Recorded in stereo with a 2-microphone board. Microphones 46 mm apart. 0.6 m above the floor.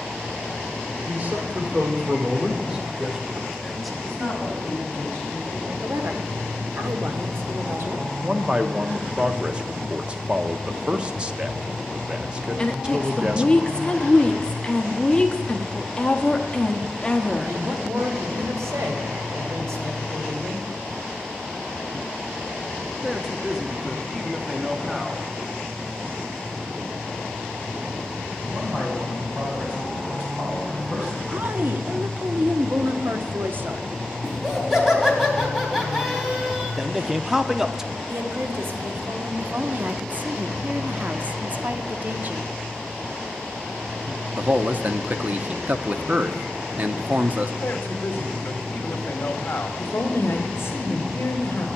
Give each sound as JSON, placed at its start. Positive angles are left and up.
{"t": 1.1, "sound": "a man speaking", "side_deg": -40, "distance_m": 2.5}
{"t": 4.0, "sound": "a woman speaking", "side_deg": -55, "distance_m": 4.0}
{"t": 5.8, "sound": "a woman speaking", "side_deg": -60, "distance_m": 1.5}
{"t": 8.2, "sound": "a man speaking", "side_deg": -20, "distance_m": 0.7}
{"t": 12.6, "sound": "a woman speaking", "side_deg": 20, "distance_m": 1.1}
{"t": 17.4, "sound": "a man speaking", "side_deg": -65, "distance_m": 2.5}
{"t": 23.0, "sound": "a man speaking", "side_deg": -5, "distance_m": 0.9}
{"t": 28.5, "sound": "a man speaking", "side_deg": -25, "distance_m": 4.0}
{"t": 31.3, "sound": "a woman speaking", "side_deg": -45, "distance_m": 0.9}
{"t": 34.2, "sound": "laughter", "side_deg": -10, "distance_m": 3.5}
{"t": 36.8, "sound": "a man speaking", "side_deg": -10, "distance_m": 0.7}
{"t": 38.1, "sound": "a woman speaking", "side_deg": -55, "distance_m": 1.9}
{"t": 39.4, "sound": "a woman speaking", "side_deg": -35, "distance_m": 0.7}
{"t": 44.3, "sound": "a man speaking", "side_deg": -35, "distance_m": 0.7}
{"t": 47.6, "sound": "a man speaking", "side_deg": 40, "distance_m": 2.0}
{"t": 49.8, "sound": "a woman speaking", "side_deg": 60, "distance_m": 2.0}